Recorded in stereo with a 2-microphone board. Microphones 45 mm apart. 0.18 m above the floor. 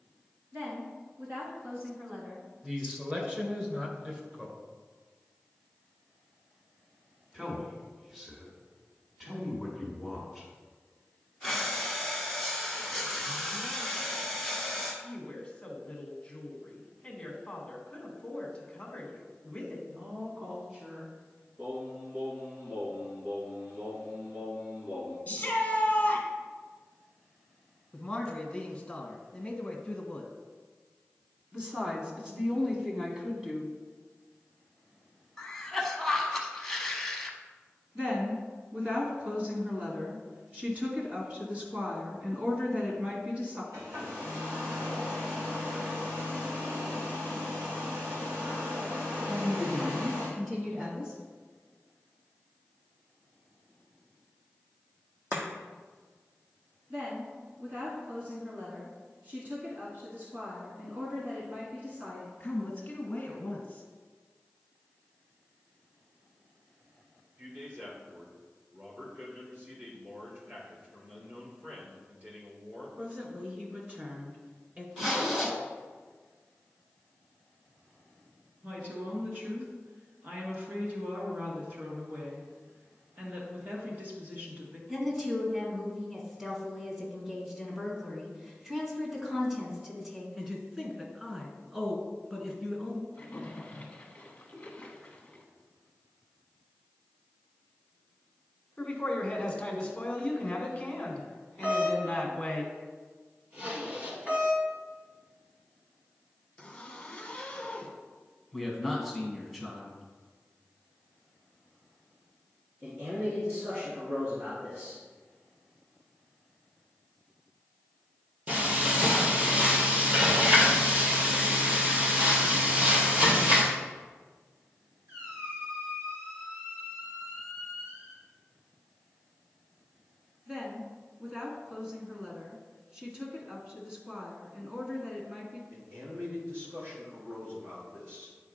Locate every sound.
0.5 s a woman speaking: 60° right (ahead or behind), 3 m; by 2.5 s 25° right (ahead or behind), 1.4 m
2.6 s a man speaking: 30° right (ahead or behind), 2.0 m
7.3 s a man speaking: 5° right (ahead or behind), 1.8 m
11.4 s breathing: 5° left (ahead or behind), 1.4 m
15.0 s a woman speaking: 25° left (ahead or behind), 1.1 m
19.9 s a woman speaking: 30° right (ahead or behind), 1.4 m
21.6 s singing: 50° right (ahead or behind), 2.5 m
25.3 s a shout: 35° left (ahead or behind), 1.5 m
27.9 s a man speaking: 10° left (ahead or behind), 1.4 m
31.5 s a woman speaking: 20° right (ahead or behind), 1.1 m
35.4 s a cough: 5° left (ahead or behind), 1.0 m
38.0 s a woman speaking: 30° right (ahead or behind), 1.8 m
43.7 s a hair dryer: 85° right, 2.5 m
49.3 s a woman speaking: 35° right (ahead or behind), 1.6 m
55.3 s chopping: 55° right (ahead or behind), 1.4 m
56.9 s a woman speaking: 40° right (ahead or behind), 1.3 m
62.4 s a woman speaking: 35° left (ahead or behind), 1.7 m
67.4 s a man speaking: 45° right (ahead or behind), 2.5 m
73.0 s a woman speaking: 35° right (ahead or behind), 1.8 m
75.0 s a zipper: 10° right (ahead or behind), 1.8 m
78.6 s a woman speaking: 45° right (ahead or behind), 2 m
84.9 s a woman speaking: 15° right (ahead or behind), 1.9 m
90.4 s a man speaking: 10° right (ahead or behind), 1.9 m
93.2 s a splash: 25° left (ahead or behind), 1.0 m
98.8 s a man speaking: 25° left (ahead or behind), 1.3 m
101.6 s a doorbell: 35° right (ahead or behind), 2.5 m
103.5 s a zipper: 40° right (ahead or behind), 2.5 m
106.6 s a zipper: 25° left (ahead or behind), 0.9 m
108.5 s a man speaking: 5° right (ahead or behind), 1.4 m
112.8 s a man speaking: 60° right (ahead or behind), 2.5 m
118.5 s frying: 45° right (ahead or behind), 2.5 m
125.1 s a squeak: 90° right, 3 m
130.5 s a woman speaking: 25° right (ahead or behind), 1.5 m
135.7 s a man speaking: 60° right (ahead or behind), 2.5 m